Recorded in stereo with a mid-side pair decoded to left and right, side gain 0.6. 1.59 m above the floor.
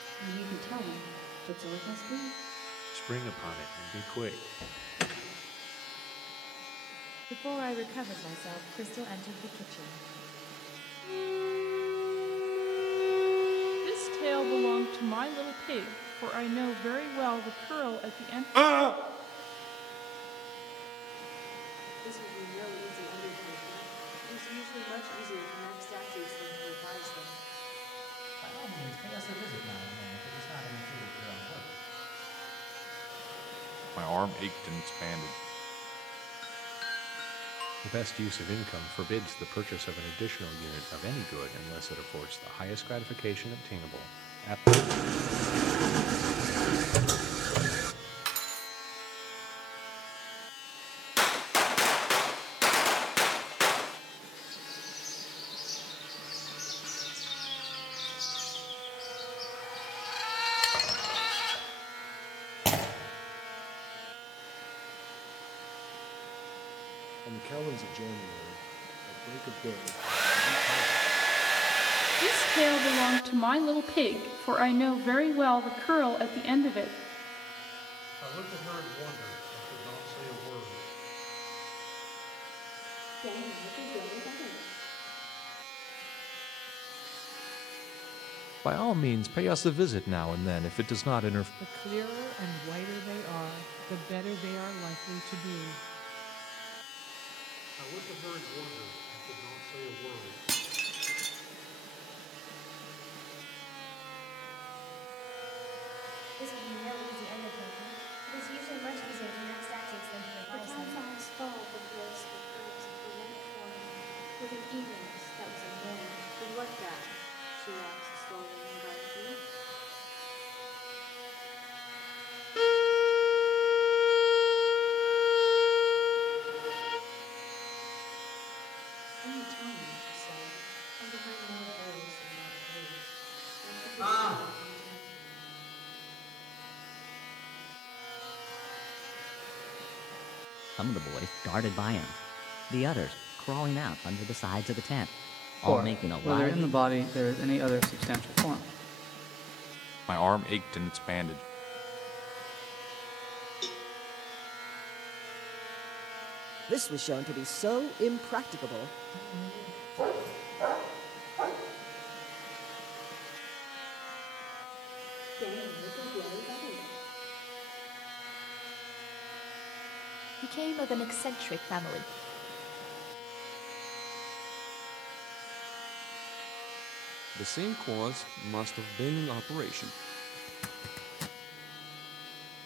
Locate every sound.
0.2 s a woman speaking: 60° right, 4 m
2.9 s a man speaking: 5° left, 2.0 m
4.6 s an alarm: 40° left, 4 m
7.3 s a woman speaking: 10° left, 3 m
11.0 s a violin: 35° left, 7 m
13.8 s a woman speaking: 50° right, 1.6 m
18.6 s a scream: 40° right, 3 m
22.0 s a woman speaking: 55° left, 5 m
28.4 s a man speaking: 10° left, 8.5 m
34.0 s a man speaking: 30° right, 1.2 m
36.4 s a chime: 35° left, 5 m
37.8 s a man speaking: 55° right, 0.9 m
44.7 s a drill: 45° right, 0.9 m
46.9 s a door slam: 70° right, 5.5 m
48.2 s cutlery clinking: 65° right, 3 m
51.2 s a gunshot: 15° left, 0.5 m
54.5 s a bird: 25° left, 5.5 m
60.6 s dishes clattering: 45° left, 4.5 m
62.6 s breaking glass: 10° left, 8.5 m
67.2 s a man speaking: 10° right, 2.5 m
69.9 s a hair dryer: 20° right, 0.6 m
72.2 s a woman speaking: 10° left, 3 m
78.2 s a man speaking: 10° left, 6 m
83.2 s a woman speaking: 55° left, 5.5 m
88.7 s a man speaking: 55° left, 0.6 m
91.6 s a woman speaking: 60° right, 1.3 m
97.8 s a man speaking: 45° left, 5.5 m
100.5 s dishes clattering: 25° right, 2.5 m
106.4 s a woman speaking: 20° right, 8 m
110.5 s a woman speaking: 5° right, 6 m
116.4 s a woman speaking: 10° right, 4.5 m
122.6 s a violin: 35° left, 0.6 m
129.2 s a woman speaking: 65° right, 6 m
134.0 s a scream: 20° left, 9 m
140.8 s a man speaking: 45° left, 0.5 m
145.7 s a man speaking: straight ahead, 2 m
147.7 s a zipper: 40° right, 1.7 m
150.1 s a man speaking: 25° left, 0.5 m
153.6 s a cowbell: 5° left, 1.9 m
156.7 s a man speaking: 40° right, 0.9 m
159.1 s a dog barking: 55° right, 4 m
165.4 s a woman speaking: 55° left, 5 m
170.4 s a woman speaking: 50° left, 1.6 m
177.3 s a man speaking: 65° right, 0.7 m
180.5 s a zipper: 30° left, 1.1 m